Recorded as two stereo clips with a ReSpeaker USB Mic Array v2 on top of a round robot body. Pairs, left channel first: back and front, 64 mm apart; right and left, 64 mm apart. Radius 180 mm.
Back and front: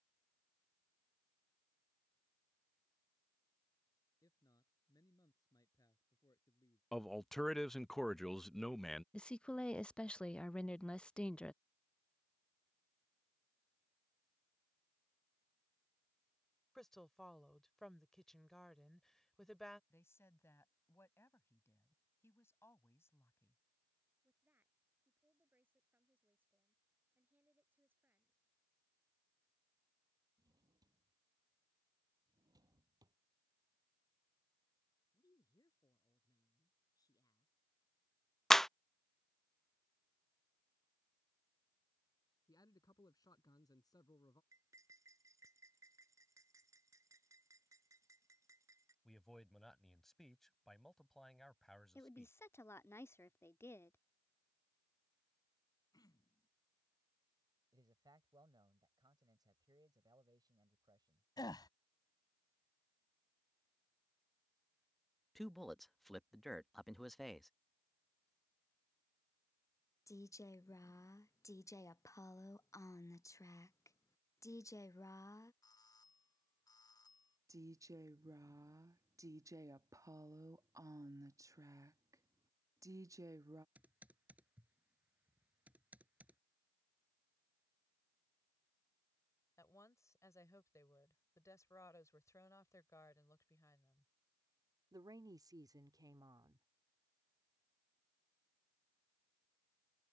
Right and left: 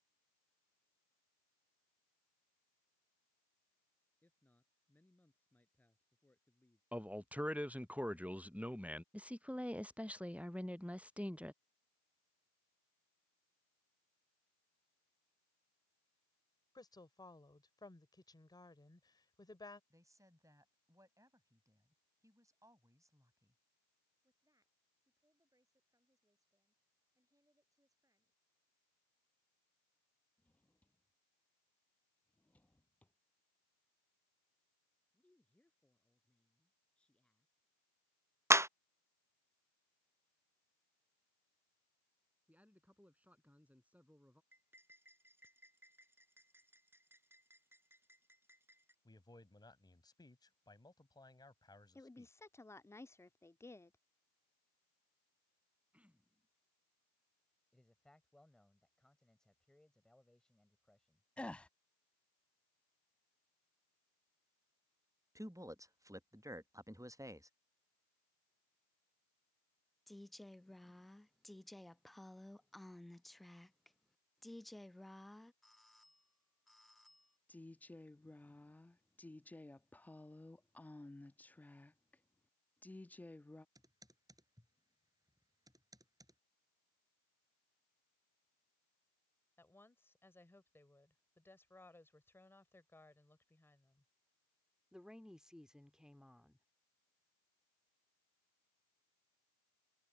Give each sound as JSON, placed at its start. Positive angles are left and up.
{"t": 4.2, "sound": "a man speaking", "azimuth_deg": -155}
{"t": 6.9, "sound": "a man speaking", "azimuth_deg": 105}
{"t": 9.1, "sound": "a woman speaking", "azimuth_deg": 130}
{"t": 16.8, "sound": "a woman speaking", "azimuth_deg": -95}
{"t": 19.9, "sound": "a woman speaking", "azimuth_deg": 130}
{"t": 24.2, "sound": "a woman speaking", "azimuth_deg": 60}
{"t": 30.4, "sound": "a drawer", "azimuth_deg": -20}
{"t": 35.1, "sound": "a woman speaking", "azimuth_deg": -165}
{"t": 38.5, "sound": "a clap", "azimuth_deg": 95}
{"t": 42.5, "sound": "a man speaking", "azimuth_deg": 160}
{"t": 44.5, "sound": "cutlery clinking", "azimuth_deg": 35}
{"t": 49.0, "sound": "a man speaking", "azimuth_deg": -95}
{"t": 52.0, "sound": "a woman speaking", "azimuth_deg": -135}
{"t": 55.9, "sound": "throat clearing", "azimuth_deg": 160}
{"t": 57.7, "sound": "a man speaking", "azimuth_deg": -5}
{"t": 61.4, "sound": "a gasp", "azimuth_deg": -160}
{"t": 65.3, "sound": "a man speaking", "azimuth_deg": 90}
{"t": 70.1, "sound": "a woman speaking", "azimuth_deg": -175}
{"t": 75.6, "sound": "a doorbell", "azimuth_deg": -175}
{"t": 77.5, "sound": "a woman speaking", "azimuth_deg": -25}
{"t": 83.8, "sound": "typing on a keyboard", "azimuth_deg": 65}
{"t": 89.6, "sound": "a woman speaking", "azimuth_deg": -145}
{"t": 94.9, "sound": "a woman speaking", "azimuth_deg": 10}